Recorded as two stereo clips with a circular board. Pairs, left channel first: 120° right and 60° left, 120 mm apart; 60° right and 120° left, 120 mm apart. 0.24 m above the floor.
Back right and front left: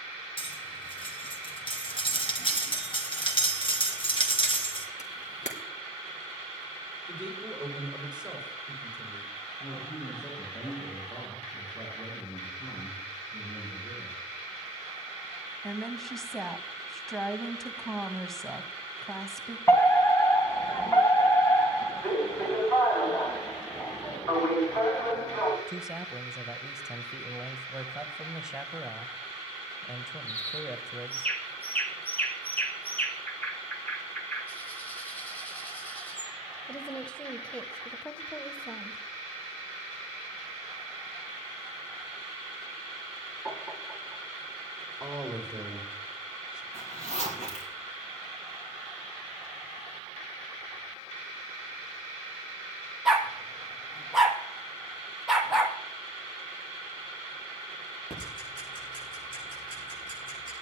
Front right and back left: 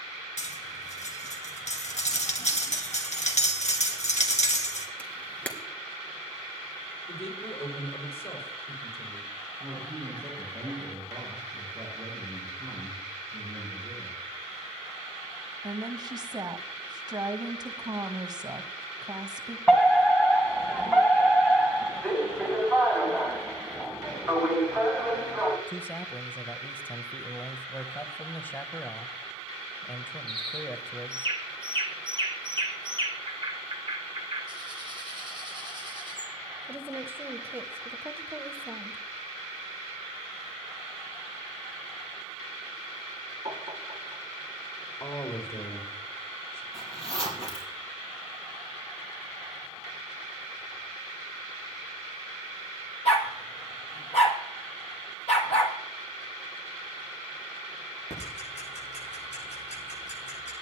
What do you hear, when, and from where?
0.4 s cutlery clinking: 75° right, 2 m
5.0 s a camera shutter: 140° right, 2.5 m
7.1 s a man speaking: 20° right, 5.5 m
9.6 s a man speaking: 170° right, 8.5 m
15.6 s a woman speaking: 155° left, 1.3 m
19.7 s a fire alarm: 135° right, 2.5 m
25.7 s a man speaking: 15° right, 1.0 m
30.3 s a bird: 165° left, 2 m
36.7 s a woman speaking: 170° left, 1.0 m
43.5 s tapping: 160° left, 2.5 m
45.0 s a man speaking: 20° right, 4.5 m
46.7 s a zipper: 100° right, 4.5 m
53.0 s a dog barking: 25° right, 2.5 m
58.1 s ticking: 75° right, 9 m